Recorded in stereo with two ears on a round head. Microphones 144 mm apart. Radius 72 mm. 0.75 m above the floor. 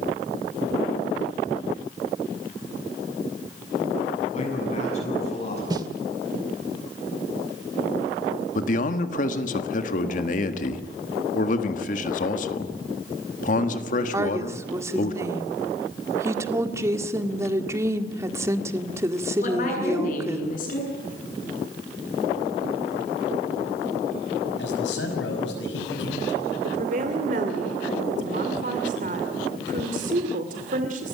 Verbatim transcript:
But the omnipresence of heterogeneity, or living fishes also, ponds of fresh water. Artis was his name. He told Jason that a dream had sent him to the city of Leolka. As the sun rose, the heat became prevailing melody, monochrome style, proved suitable to furnish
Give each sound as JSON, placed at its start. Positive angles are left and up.
{"t": 4.3, "sound": "a man speaking", "side_deg": 45, "distance_m": 7.0}
{"t": 5.7, "sound": "a snare drum", "side_deg": -25, "distance_m": 1.7}
{"t": 8.6, "sound": "a man speaking", "side_deg": 50, "distance_m": 1.6}
{"t": 14.1, "sound": "a woman speaking", "side_deg": -20, "distance_m": 1.7}
{"t": 19.4, "sound": "a woman speaking", "side_deg": 55, "distance_m": 9.5}
{"t": 24.6, "sound": "a man speaking", "side_deg": 80, "distance_m": 6.0}
{"t": 26.6, "sound": "a woman speaking", "side_deg": -50, "distance_m": 2.5}